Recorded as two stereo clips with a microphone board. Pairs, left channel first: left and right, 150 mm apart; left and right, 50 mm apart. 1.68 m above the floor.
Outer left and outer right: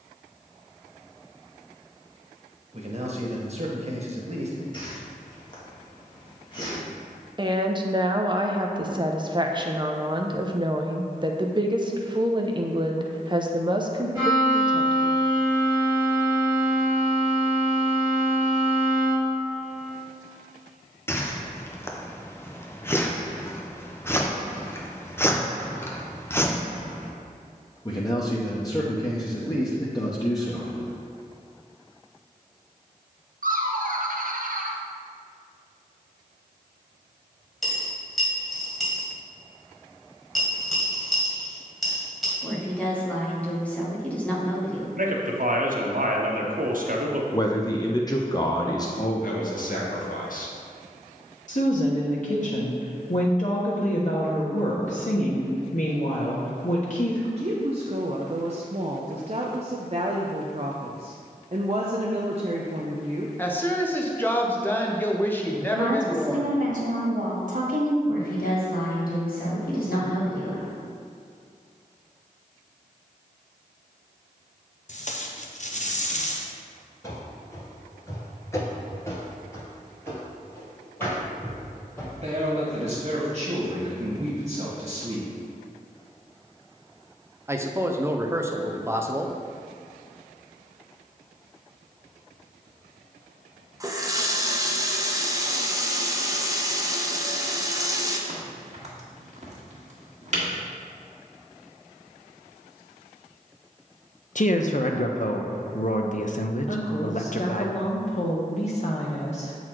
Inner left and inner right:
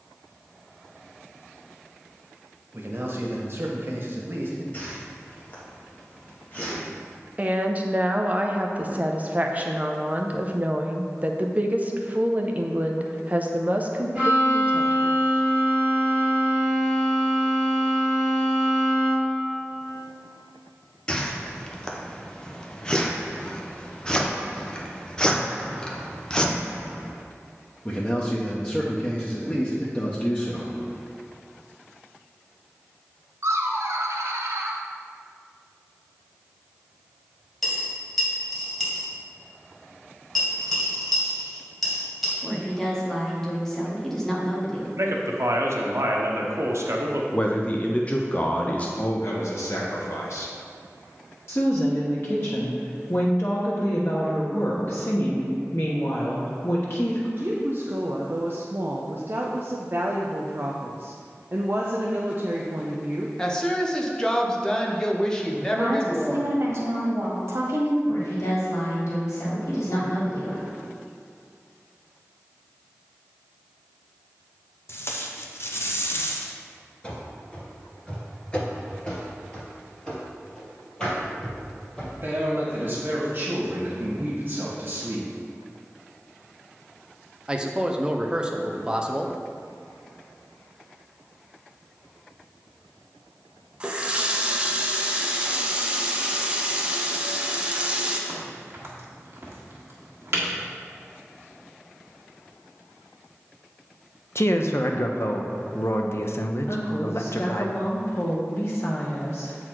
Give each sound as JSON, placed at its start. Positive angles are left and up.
{"t": 2.7, "sound": "a man speaking", "side_deg": -45, "distance_m": 1.2}
{"t": 4.7, "sound": "a whoosh", "side_deg": 30, "distance_m": 1.7}
{"t": 7.4, "sound": "a woman speaking", "side_deg": -30, "distance_m": 0.6}
{"t": 14.2, "sound": "a violin", "side_deg": -20, "distance_m": 2.5}
{"t": 21.1, "sound": "a whoosh", "side_deg": 15, "distance_m": 0.7}
{"t": 27.9, "sound": "a man speaking", "side_deg": 25, "distance_m": 0.7}
{"t": 33.4, "sound": "laughter", "side_deg": -65, "distance_m": 0.9}
{"t": 37.6, "sound": "a dropped coin", "side_deg": 0, "distance_m": 2.5}
{"t": 42.4, "sound": "a woman speaking", "side_deg": 10, "distance_m": 1.5}
{"t": 45.0, "sound": "a man speaking", "side_deg": -65, "distance_m": 1.0}
{"t": 47.3, "sound": "a man speaking", "side_deg": 25, "distance_m": 0.6}
{"t": 49.0, "sound": "a man speaking", "side_deg": 65, "distance_m": 1.3}
{"t": 51.5, "sound": "a woman speaking", "side_deg": 55, "distance_m": 1.1}
{"t": 57.4, "sound": "a woman speaking", "side_deg": -45, "distance_m": 0.6}
{"t": 63.4, "sound": "a woman speaking", "side_deg": 15, "distance_m": 0.9}
{"t": 65.7, "sound": "a woman speaking", "side_deg": -65, "distance_m": 1.6}
{"t": 68.0, "sound": "a woman speaking", "side_deg": 75, "distance_m": 1.8}
{"t": 74.9, "sound": "tape being pulled", "side_deg": 55, "distance_m": 0.7}
{"t": 77.0, "sound": "running footsteps", "side_deg": 20, "distance_m": 1.7}
{"t": 82.2, "sound": "a man speaking", "side_deg": -40, "distance_m": 2.0}
{"t": 87.5, "sound": "a man speaking", "side_deg": -15, "distance_m": 0.7}
{"t": 93.8, "sound": "a running tap", "side_deg": -25, "distance_m": 0.7}
{"t": 98.3, "sound": "a crack", "side_deg": -50, "distance_m": 1.6}
{"t": 104.3, "sound": "a man speaking", "side_deg": 55, "distance_m": 0.6}
{"t": 106.7, "sound": "a woman speaking", "side_deg": 50, "distance_m": 0.7}